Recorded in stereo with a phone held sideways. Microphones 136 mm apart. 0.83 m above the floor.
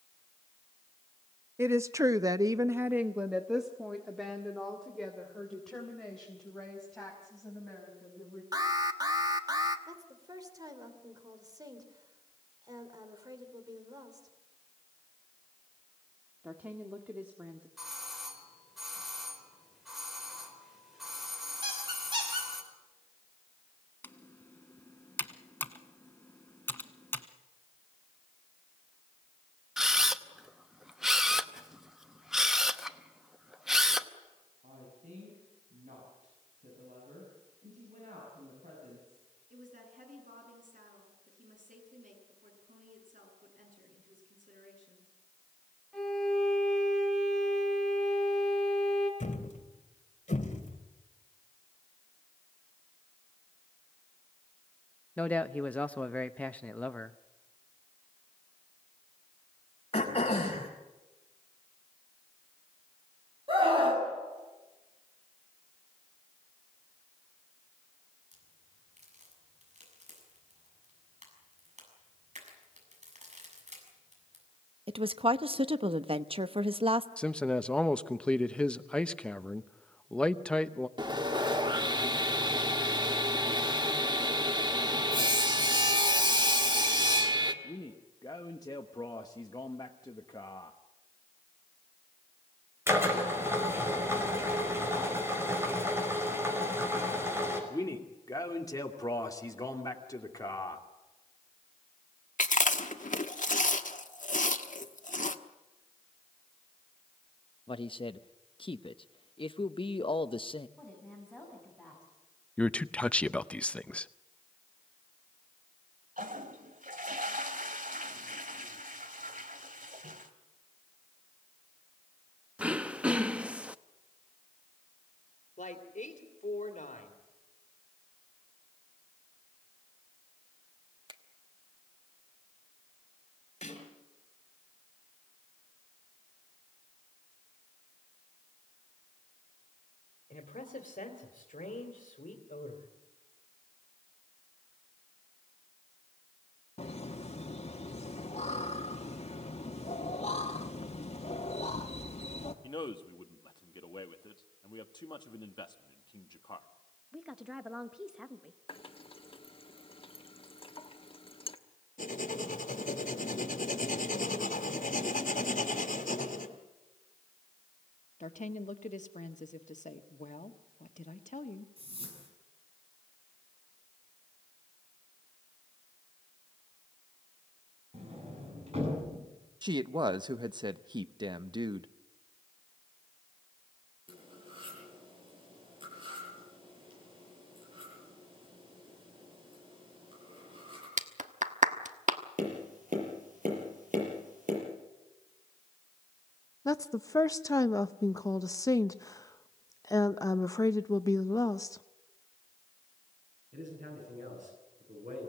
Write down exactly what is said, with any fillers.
It is true that even had England at this point abandoned altogether her determination to raise taxes in America, the re- That's the first time I've been called a saint, and I'm afraid it will be the last. D'Artagnan looked at his friend. It was that heavy bobbing saddle that he must safely make before the pony itself would enter into his considerations. No doubt he was also a very passionate lover. It was quite a suitable adventure for his last... Simpson has almost completed his ice cavern. Light, tight... Li- Sweet. Go and tell Price he's gone back to the car. Winnie, go and tell Price he's gone back to the car. But he said, keep it. It will be all the same. What did Mamselle think of that? You're too touchy about these things. Flight eight four nine. An impressive sense of strange, sweet odor. He knows we wouldn't let him get away with it, and we have too much of an investment in King Jakar. We've got to drive a long piece, haven't we? D'Artagnan looked at his friends as if to say, well, what did I tell you? She it was who had said, heap damn dude. That's the first time I've been called a saint, and I'm afraid it will be the last. It isn't anything else. It will weigh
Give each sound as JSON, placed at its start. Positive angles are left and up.
{"t": 1.6, "sound": "a woman speaking", "side_deg": -20, "distance_m": 1.1}
{"t": 8.5, "sound": "an alarm", "side_deg": -30, "distance_m": 1.4}
{"t": 9.9, "sound": "a woman speaking", "side_deg": -25, "distance_m": 3.0}
{"t": 16.4, "sound": "a woman speaking", "side_deg": -10, "distance_m": 1.7}
{"t": 17.8, "sound": "a doorbell", "side_deg": 0, "distance_m": 4.5}
{"t": 21.6, "sound": "a squeak", "side_deg": -35, "distance_m": 6.0}
{"t": 24.0, "sound": "typing on a keyboard", "side_deg": 15, "distance_m": 1.3}
{"t": 29.8, "sound": "a camera shutter", "side_deg": -5, "distance_m": 0.9}
{"t": 34.6, "sound": "a woman speaking", "side_deg": -65, "distance_m": 7.5}
{"t": 39.5, "sound": "a woman speaking", "side_deg": -75, "distance_m": 8.0}
{"t": 45.9, "sound": "a violin", "side_deg": 5, "distance_m": 4.5}
{"t": 49.2, "sound": "a thud", "side_deg": 65, "distance_m": 2.0}
{"t": 55.2, "sound": "a man speaking", "side_deg": 10, "distance_m": 0.5}
{"t": 59.9, "sound": "throat clearing", "side_deg": 45, "distance_m": 4.0}
{"t": 63.5, "sound": "a scream", "side_deg": -40, "distance_m": 8.0}
{"t": 68.3, "sound": "a crack", "side_deg": -55, "distance_m": 6.5}
{"t": 74.9, "sound": "a woman speaking", "side_deg": -45, "distance_m": 0.9}
{"t": 77.2, "sound": "a man speaking", "side_deg": 10, "distance_m": 0.8}
{"t": 81.0, "sound": "sawing", "side_deg": -35, "distance_m": 1.3}
{"t": 87.6, "sound": "a man speaking", "side_deg": 30, "distance_m": 1.1}
{"t": 92.9, "sound": "a drill", "side_deg": -15, "distance_m": 5.0}
{"t": 97.7, "sound": "a man speaking", "side_deg": 25, "distance_m": 2.5}
{"t": 102.4, "sound": "chewing", "side_deg": 70, "distance_m": 1.2}
{"t": 107.7, "sound": "a man speaking", "side_deg": 40, "distance_m": 0.7}
{"t": 110.8, "sound": "a woman speaking", "side_deg": 0, "distance_m": 6.0}
{"t": 112.6, "sound": "a man speaking", "side_deg": 10, "distance_m": 0.5}
{"t": 116.2, "sound": "a toilet flushing", "side_deg": -80, "distance_m": 1.6}
{"t": 122.6, "sound": "throat clearing", "side_deg": -10, "distance_m": 0.7}
{"t": 125.6, "sound": "a woman speaking", "side_deg": 70, "distance_m": 3.0}
{"t": 131.1, "sound": "a finger snap", "side_deg": -35, "distance_m": 1.3}
{"t": 133.6, "sound": "a snare drum", "side_deg": 55, "distance_m": 6.0}
{"t": 140.3, "sound": "a man speaking", "side_deg": 80, "distance_m": 2.0}
{"t": 146.8, "sound": "laughter", "side_deg": 55, "distance_m": 1.1}
{"t": 152.6, "sound": "a man speaking", "side_deg": 35, "distance_m": 1.4}
{"t": 157.1, "sound": "a woman speaking", "side_deg": -5, "distance_m": 1.2}
{"t": 158.7, "sound": "a running tap", "side_deg": 40, "distance_m": 1.2}
{"t": 162.0, "sound": "writing", "side_deg": 85, "distance_m": 2.0}
{"t": 168.2, "sound": "a woman speaking", "side_deg": 65, "distance_m": 1.4}
{"t": 171.8, "sound": "a whoosh", "side_deg": -45, "distance_m": 6.5}
{"t": 177.9, "sound": "a sliding door", "side_deg": -50, "distance_m": 7.0}
{"t": 179.6, "sound": "a woman speaking", "side_deg": -35, "distance_m": 0.7}
{"t": 184.1, "sound": "cutlery clinking", "side_deg": -35, "distance_m": 10.0}
{"t": 191.0, "sound": "a clap", "side_deg": -65, "distance_m": 1.2}
{"t": 192.4, "sound": "tapping", "side_deg": -75, "distance_m": 6.0}
{"t": 196.7, "sound": "a woman speaking", "side_deg": 25, "distance_m": 0.5}
{"t": 203.5, "sound": "a man speaking", "side_deg": -70, "distance_m": 10.0}